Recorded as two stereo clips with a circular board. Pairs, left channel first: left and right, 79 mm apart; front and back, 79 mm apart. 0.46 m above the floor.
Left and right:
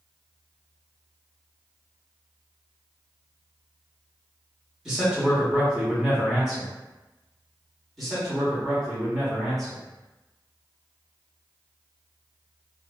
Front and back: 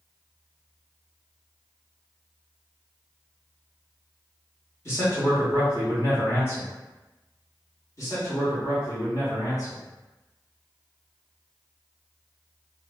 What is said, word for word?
She set to work abruptly, would never answer. She set to work abruptly, would never answer.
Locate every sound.
4.8 s a man speaking: 10° right, 1.1 m
8.0 s a man speaking: straight ahead, 1.2 m